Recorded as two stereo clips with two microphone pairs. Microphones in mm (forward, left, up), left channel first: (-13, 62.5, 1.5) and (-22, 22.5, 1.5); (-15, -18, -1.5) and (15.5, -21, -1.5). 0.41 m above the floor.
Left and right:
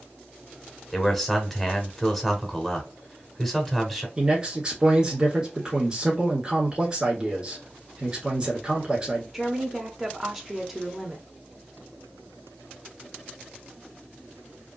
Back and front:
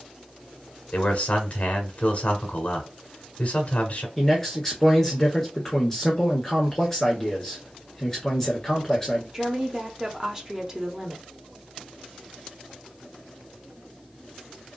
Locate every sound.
0.9 s a man speaking: 160° left, 1.1 m
4.2 s a man speaking: 130° right, 1.5 m
9.3 s a woman speaking: 20° right, 0.8 m